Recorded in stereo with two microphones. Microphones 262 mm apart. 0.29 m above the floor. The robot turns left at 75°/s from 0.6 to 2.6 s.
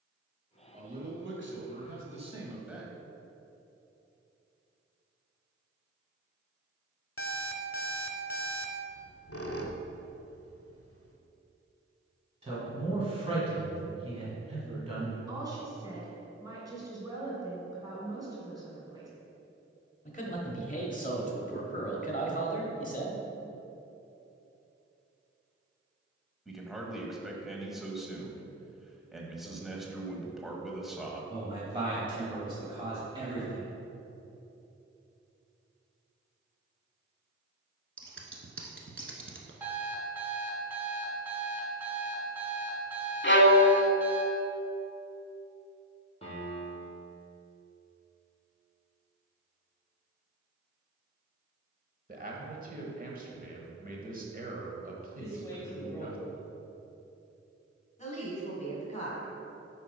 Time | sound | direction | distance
0.7 | a man speaking | 35° right | 1.5 m
7.2 | an alarm clock | 55° left (ahead or behind) | 0.8 m
8.9 | a squeak | 60° left (ahead or behind) | 0.7 m
12.4 | a man speaking | 20° right (ahead or behind) | 1.8 m
15.3 | a woman speaking | 15° right (ahead or behind) | 2 m
20.1 | a man speaking | 30° left (ahead or behind) | 1.0 m
26.4 | a man speaking | centre (ahead or behind) | 1.2 m
31.3 | a man speaking | 20° right (ahead or behind) | 1.4 m
38.0 | scissors | 50° right (ahead or behind) | 1.0 m
39.6 | an alarm clock | 5° right (ahead or behind) | 1.3 m
43.2 | a violin | 45° left (ahead or behind) | 0.7 m
46.2 | a piano | 25° left (ahead or behind) | 2.5 m
52.1 | a man speaking | 35° right (ahead or behind) | 1.1 m
55.2 | a man speaking | 10° left (ahead or behind) | 1.7 m
58.0 | a woman speaking | 25° left (ahead or behind) | 1.9 m